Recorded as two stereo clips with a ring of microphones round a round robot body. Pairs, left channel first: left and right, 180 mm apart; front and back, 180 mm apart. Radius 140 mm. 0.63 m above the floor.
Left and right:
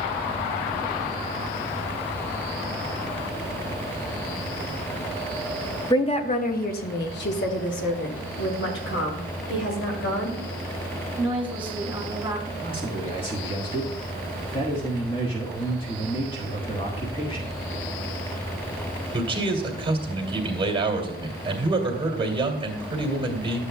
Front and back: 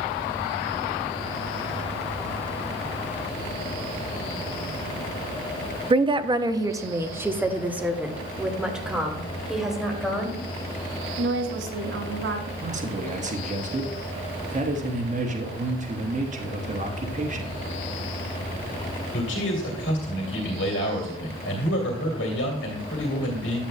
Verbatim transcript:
Bring that runner here to me, she said to the servant, with much calm. He has not gone? Noiselessly on the rock. Possibly, I suggested. That is in a measure owing to the nature of their occupation. Lucia is accustomed to keeping late hours with me, and who ever heard of a young and pretty woman being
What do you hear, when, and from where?
5.9 s a woman speaking: 140° left, 0.6 m; by 10.4 s 90° left, 3 m
11.2 s a woman speaking: 170° right, 1.7 m
12.6 s a man speaking: 145° left, 1.3 m
19.1 s a man speaking: 30° right, 2 m